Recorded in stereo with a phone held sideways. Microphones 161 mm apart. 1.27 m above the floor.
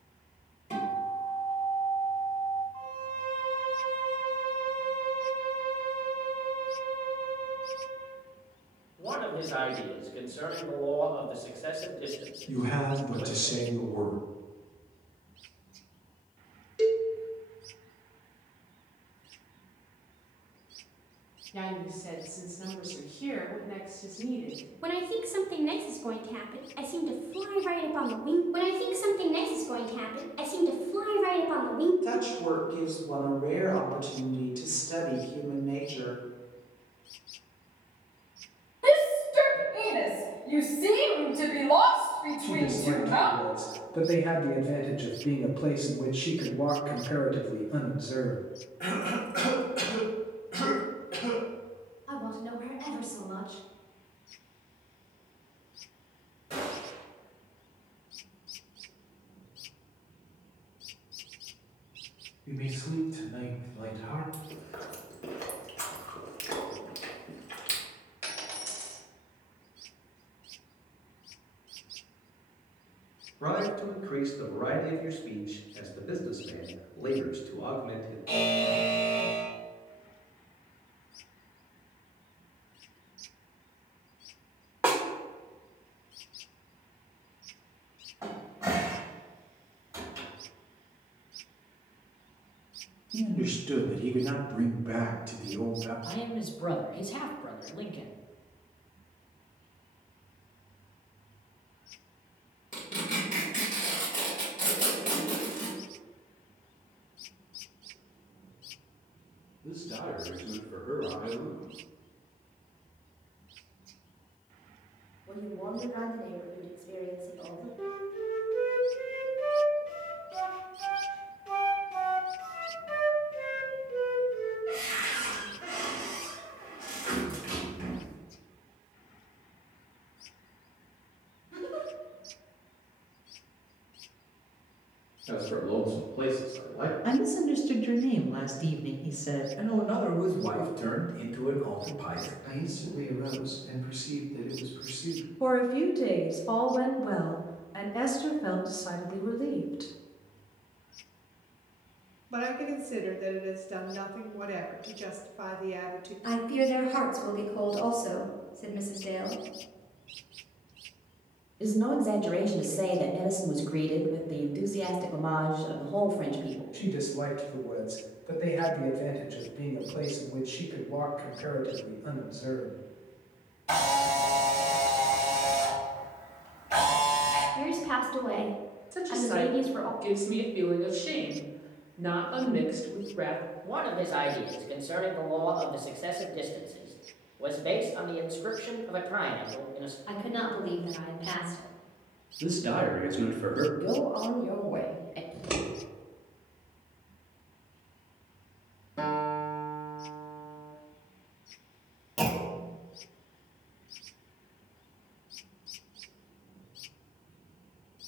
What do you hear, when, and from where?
0.7 s a guitar: 55° left (ahead or behind), 2.0 m
2.7 s a violin: 60° left (ahead or behind), 1.8 m
9.0 s a man speaking: 40° left (ahead or behind), 1.2 m
12.5 s a man speaking: 80° left, 1.0 m
16.8 s a cowbell: centre (ahead or behind), 1.1 m
21.5 s a woman speaking: 20° left (ahead or behind), 0.8 m
24.8 s a woman speaking: 15° right (ahead or behind), 0.6 m
28.5 s a woman speaking: 25° right (ahead or behind), 0.8 m
32.0 s a woman speaking: 55° left (ahead or behind), 1.5 m
38.8 s a shout: 85° left, 1.3 m
42.4 s a man speaking: 35° left (ahead or behind), 0.5 m
48.8 s a cough: 75° left (ahead or behind), 1.2 m
52.1 s a woman speaking: 55° left (ahead or behind), 1.4 m
56.5 s a gunshot: 40° left (ahead or behind), 1.5 m
62.5 s a man speaking: 50° left (ahead or behind), 0.8 m
64.3 s chewing: 50° left (ahead or behind), 0.8 m
68.2 s a dropped coin: 15° right (ahead or behind), 1.0 m
73.4 s a man speaking: 80° left, 1.1 m
78.3 s a buzzer: 75° left (ahead or behind), 1.8 m
84.8 s a snare drum: 10° right (ahead or behind), 0.9 m
88.2 s a cupboard door: 20° right (ahead or behind), 0.7 m
93.1 s a man speaking: 15° right (ahead or behind), 0.5 m
96.0 s a man speaking: 30° left (ahead or behind), 0.6 m
102.7 s tearing paper: 55° left (ahead or behind), 1.4 m
109.6 s a man speaking: 60° left (ahead or behind), 1.6 m
115.3 s a woman speaking: 30° left (ahead or behind), 1.2 m
117.8 s a flute: 5° right (ahead or behind), 0.7 m
124.7 s a cupboard door: 55° left (ahead or behind), 1.4 m
131.5 s a giggle: 55° left (ahead or behind), 1.4 m
135.3 s a man speaking: 70° left (ahead or behind), 1.0 m
137.0 s a woman speaking: 50° left (ahead or behind), 0.7 m
139.6 s a man speaking: 35° left (ahead or behind), 1.1 m
142.4 s a man speaking: 80° left, 1.8 m
145.4 s a woman speaking: 25° left (ahead or behind), 0.7 m
152.3 s a woman speaking: 45° right (ahead or behind), 0.7 m
156.2 s a woman speaking: 65° left (ahead or behind), 0.8 m
161.6 s a woman speaking: 5° right (ahead or behind), 0.8 m
166.7 s a man speaking: 85° left, 2.0 m
173.7 s a camera shutter: 50° left (ahead or behind), 1.8 m
177.6 s a woman speaking: 10° left (ahead or behind), 0.7 m
178.9 s a woman speaking: 15° right (ahead or behind), 0.9 m
183.6 s a man speaking: 30° right (ahead or behind), 0.7 m
190.1 s a woman speaking: 40° left (ahead or behind), 1.0 m
192.4 s a man speaking: 55° right (ahead or behind), 0.6 m
193.8 s a man speaking: 55° left (ahead or behind), 0.6 m
195.3 s scissors: 10° right (ahead or behind), 1.0 m
199.0 s a guitar: 20° left (ahead or behind), 0.9 m
202.2 s a clunk: centre (ahead or behind), 0.7 m